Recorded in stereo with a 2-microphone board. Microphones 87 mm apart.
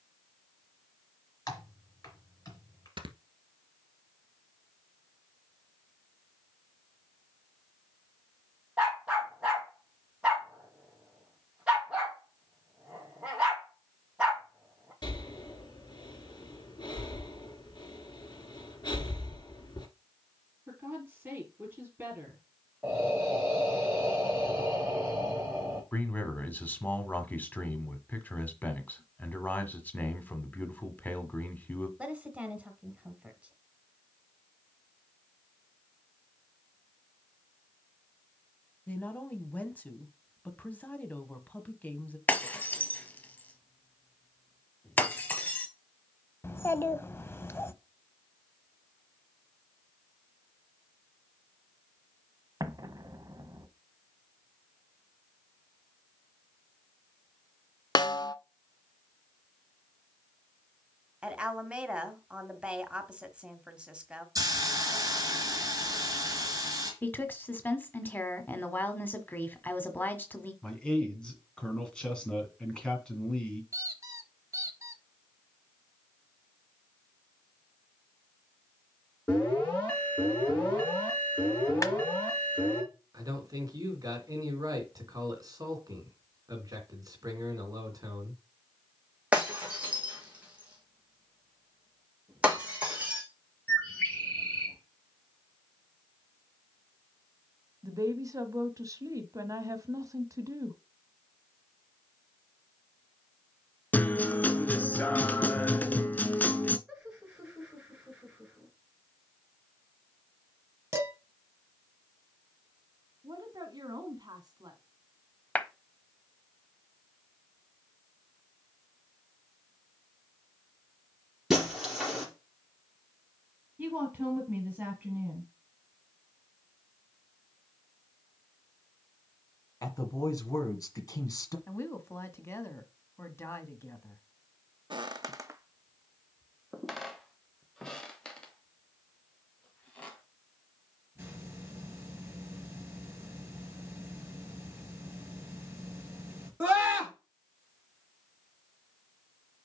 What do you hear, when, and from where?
1.5 s typing on a keyboard: 45° left (ahead or behind), 3.5 m
3.0 s snoring: 70° right (ahead or behind), 0.9 m
8.8 s a dog barking: 15° right (ahead or behind), 3.5 m
15.0 s breathing: 60° left (ahead or behind), 1.9 m
20.7 s a woman speaking: 20° right (ahead or behind), 4.5 m
22.8 s breathing: 15° right (ahead or behind), 4 m
25.9 s a man speaking: 20° left (ahead or behind), 1.4 m
32.0 s a woman speaking: 15° right (ahead or behind), 1.4 m
38.9 s a woman speaking: 20° left (ahead or behind), 1.2 m
42.3 s breaking glass: 20° left (ahead or behind), 1.3 m
46.4 s a child speaking: 30° left (ahead or behind), 0.6 m
52.6 s an explosion: 50° right (ahead or behind), 0.7 m
58.0 s a snare drum: 55° left (ahead or behind), 0.5 m
61.2 s a woman speaking: 10° right (ahead or behind), 1.2 m
64.3 s a hiss: 40° right (ahead or behind), 3.5 m
67.0 s a woman speaking: 25° left (ahead or behind), 1.4 m
70.6 s a man speaking: 10° left (ahead or behind), 3 m
73.7 s a squeak: 35° right (ahead or behind), 1.2 m
79.3 s an alarm: 20° left (ahead or behind), 4 m
81.8 s a clap: 40° left (ahead or behind), 1.1 m
83.1 s a man speaking: 45° right (ahead or behind), 3 m
89.3 s breaking glass: 15° right (ahead or behind), 3.5 m
93.7 s a bird: 20° left (ahead or behind), 4 m
97.8 s a woman speaking: 40° right (ahead or behind), 1.2 m
103.9 s a guitar: 20° left (ahead or behind), 0.5 m
106.9 s laughter: 10° right (ahead or behind), 4.5 m
110.9 s dishes clattering: 30° right (ahead or behind), 1.9 m
113.2 s a woman speaking: 55° right (ahead or behind), 1.9 m
115.5 s a clap: 20° left (ahead or behind), 0.9 m
121.5 s breaking glass: 5° right (ahead or behind), 4 m
123.8 s a woman speaking: 20° right (ahead or behind), 4.5 m
129.8 s a man speaking: 45° left (ahead or behind), 1.8 m
131.7 s a woman speaking: 30° left (ahead or behind), 1.2 m
134.9 s footsteps: 65° right (ahead or behind), 0.5 m; by 140.2 s 15° left (ahead or behind), 3 m
141.2 s a hiss: 25° right (ahead or behind), 4 m
146.6 s a scream: 15° right (ahead or behind), 4 m